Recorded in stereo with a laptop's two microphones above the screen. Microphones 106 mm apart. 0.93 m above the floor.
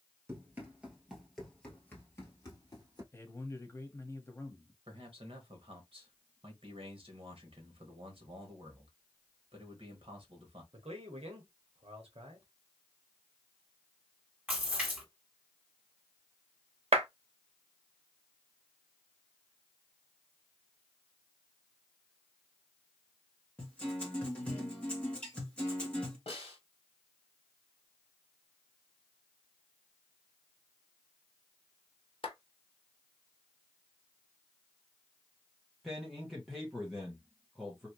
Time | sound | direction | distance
0.3 | running footsteps | 25° right (ahead or behind) | 1.3 m
3.1 | a man speaking | 25° left (ahead or behind) | 1.0 m
4.9 | a man speaking | 60° right (ahead or behind) | 1.3 m
10.7 | a man speaking | 75° right (ahead or behind) | 1.2 m
14.5 | a splash | 15° right (ahead or behind) | 2.5 m
16.9 | a clap | 80° right | 0.9 m
23.6 | a guitar | 10° left (ahead or behind) | 1.4 m
26.3 | a snare drum | 65° left (ahead or behind) | 1.4 m
32.2 | a clap | 60° left (ahead or behind) | 0.9 m
35.8 | a man speaking | 5° right (ahead or behind) | 0.9 m